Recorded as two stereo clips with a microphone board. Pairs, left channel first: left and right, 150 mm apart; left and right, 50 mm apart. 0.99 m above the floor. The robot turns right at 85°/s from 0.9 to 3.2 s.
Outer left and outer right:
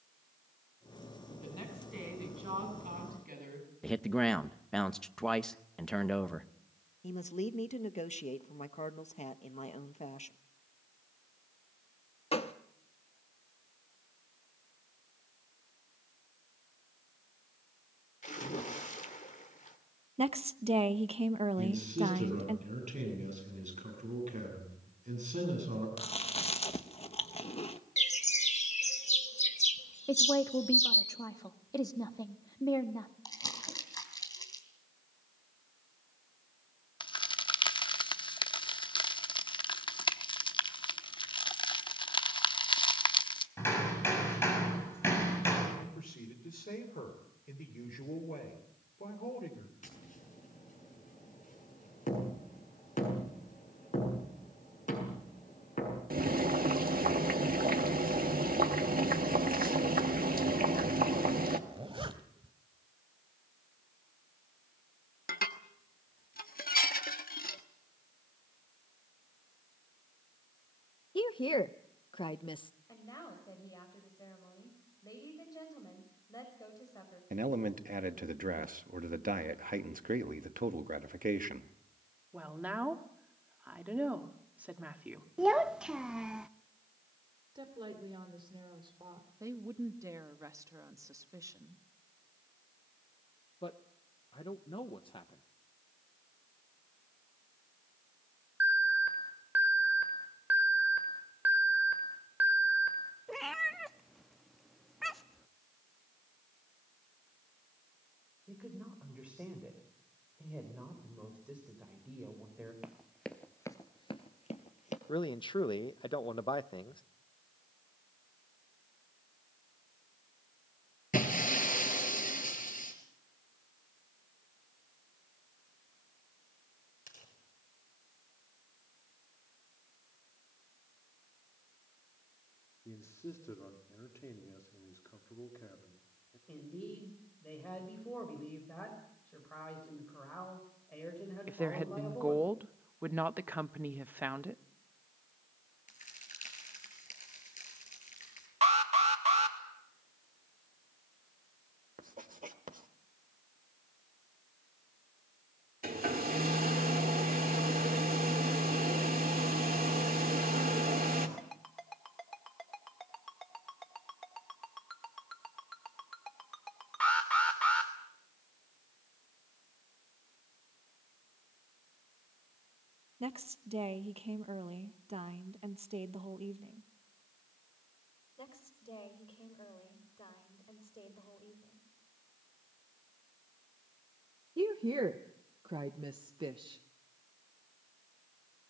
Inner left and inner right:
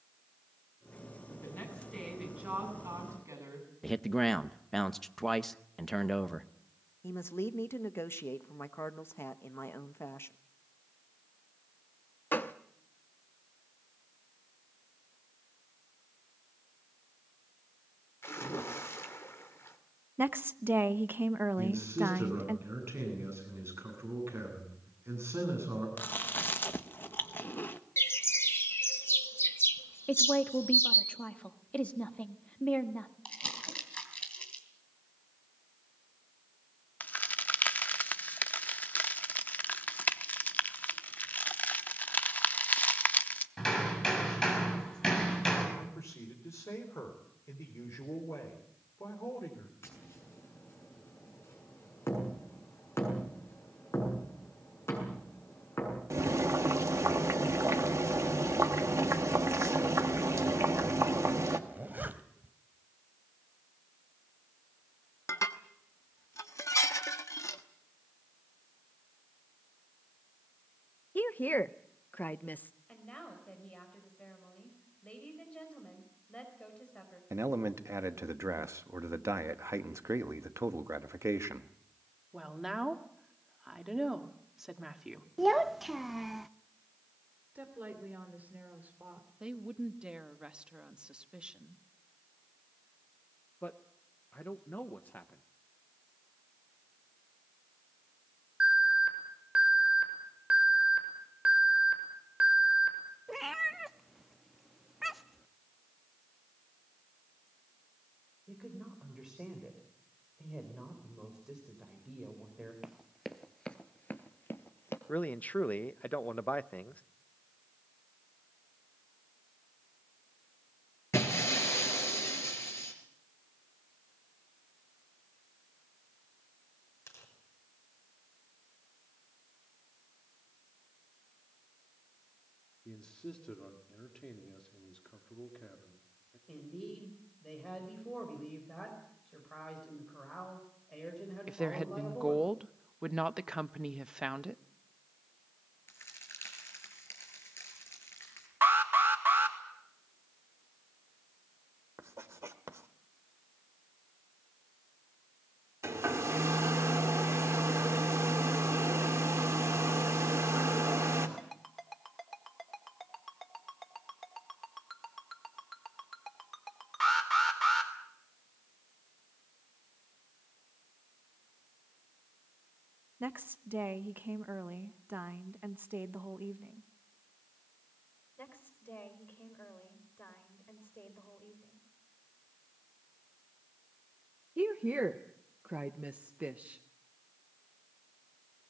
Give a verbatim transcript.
They hit the ground, bounced twice, and turned over. He must leave me to negotiate for my cardinal's hat in my own fashion. Next day he came early, he insisted dined, on and entertaining us in his comfortable cabin, and sent us on. Its weight will be but a trifle. It is nothing, mere nothing. Proceeded to save her in the usual way by holding her. Here, here, cried Miss. And now, said he after the ceremony, ladies and gentlemen, let's go to supper. An element added to the dress or to the diet heightens greatly the total gratification. Well now, I don't know, said Matthew. Your turn. Step lightly on this narrow spot. They wouldn't dare arrest her on suspicion. But I don't know what's happened. They could not understand it. They had not the most distant idea what their... Really and truly, I don't want to buy things. He insisted on entertaining us in his comfortable cabin. Indeed, they had before believed that, surprised in the corral, Ayrton had... If there had been gold, would not the company have found it? Next day he came early, dined, and stayed the whole evening. Next day he came early, dined, and stayed the whole evening. Here, here, cried Miss Fish.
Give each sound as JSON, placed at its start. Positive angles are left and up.
{"t": 1.3, "sound": "a woman speaking", "azimuth_deg": 125, "distance_m": 9.0}
{"t": 3.8, "sound": "a man speaking", "side_deg": 5, "distance_m": 0.7}
{"t": 7.0, "sound": "a woman speaking", "side_deg": 50, "distance_m": 1.1}
{"t": 12.3, "sound": "a gunshot", "side_deg": 45, "distance_m": 0.9}
{"t": 18.2, "sound": "a splash", "side_deg": 60, "distance_m": 2.0}
{"t": 20.2, "sound": "a woman speaking", "side_deg": -45, "distance_m": 0.9}
{"t": 21.6, "sound": "a man speaking", "side_deg": -55, "distance_m": 8.5}
{"t": 26.0, "sound": "chewing", "side_deg": 45, "distance_m": 1.1}
{"t": 28.0, "sound": "a bird", "side_deg": 50, "distance_m": 1.2}
{"t": 30.1, "sound": "a woman speaking", "side_deg": 25, "distance_m": 1.7}
{"t": 33.2, "sound": "crumpling", "side_deg": 25, "distance_m": 3.0}
{"t": 37.0, "sound": "a crack", "side_deg": 35, "distance_m": 0.6}
{"t": 43.6, "sound": "hammering", "side_deg": 15, "distance_m": 7.0}
{"t": 45.8, "sound": "a man speaking", "side_deg": 70, "distance_m": 4.0}
{"t": 49.8, "sound": "tapping", "side_deg": 55, "distance_m": 7.0}
{"t": 56.1, "sound": "boiling", "side_deg": -75, "distance_m": 1.5}
{"t": 61.7, "sound": "a zipper", "side_deg": -35, "distance_m": 1.3}
{"t": 65.3, "sound": "dishes clattering", "side_deg": 85, "distance_m": 1.2}
{"t": 71.2, "sound": "a woman speaking", "side_deg": 35, "distance_m": 0.7}
{"t": 72.9, "sound": "a woman speaking", "side_deg": 25, "distance_m": 5.0}
{"t": 77.3, "sound": "a man speaking", "side_deg": -65, "distance_m": 1.2}
{"t": 82.3, "sound": "a woman speaking", "side_deg": -10, "distance_m": 1.8}
{"t": 85.4, "sound": "a child speaking", "side_deg": -5, "distance_m": 0.7}
{"t": 87.5, "sound": "a woman speaking", "side_deg": -30, "distance_m": 3.0}
{"t": 89.4, "sound": "a woman speaking", "side_deg": -20, "distance_m": 1.2}
{"t": 93.6, "sound": "a man speaking", "side_deg": 35, "distance_m": 1.0}
{"t": 98.6, "sound": "an alarm", "side_deg": -10, "distance_m": 5.5}
{"t": 103.3, "sound": "a cat meowing", "side_deg": 0, "distance_m": 0.7}
{"t": 108.5, "sound": "a woman speaking", "side_deg": -10, "distance_m": 4.0}
{"t": 112.8, "sound": "running footsteps", "side_deg": -10, "distance_m": 1.4}
{"t": 115.1, "sound": "a man speaking", "side_deg": 35, "distance_m": 0.6}
{"t": 121.1, "sound": "breaking glass", "side_deg": 65, "distance_m": 4.0}
{"t": 127.1, "sound": "tearing paper", "side_deg": 70, "distance_m": 5.5}
{"t": 132.8, "sound": "a man speaking", "side_deg": 20, "distance_m": 1.9}
{"t": 136.5, "sound": "a man speaking", "side_deg": 10, "distance_m": 5.0}
{"t": 141.5, "sound": "a woman speaking", "side_deg": -10, "distance_m": 0.6}
{"t": 145.9, "sound": "a crack", "side_deg": 55, "distance_m": 4.5}
{"t": 148.6, "sound": "an alarm", "side_deg": -45, "distance_m": 2.0}
{"t": 152.0, "sound": "writing", "side_deg": -65, "distance_m": 1.2}
{"t": 155.8, "sound": "a hair dryer", "side_deg": -75, "distance_m": 2.5}
{"t": 161.4, "sound": "a ringtone", "side_deg": 5, "distance_m": 2.5}
{"t": 167.0, "sound": "an alarm", "side_deg": 10, "distance_m": 3.5}
{"t": 173.2, "sound": "a woman speaking", "side_deg": -45, "distance_m": 0.9}
{"t": 178.4, "sound": "a woman speaking", "side_deg": 40, "distance_m": 4.5}
{"t": 184.6, "sound": "a woman speaking", "side_deg": -35, "distance_m": 0.9}